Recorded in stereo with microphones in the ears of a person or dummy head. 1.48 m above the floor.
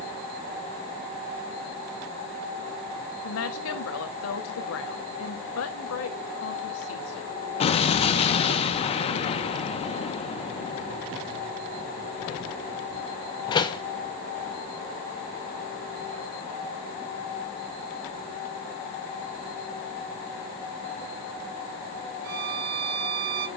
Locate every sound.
3.2 s a woman speaking: 85° left, 2.5 m
7.6 s an explosion: 35° left (ahead or behind), 0.8 m
13.5 s a door slam: 30° left (ahead or behind), 0.6 m
22.2 s a violin: 60° right (ahead or behind), 2 m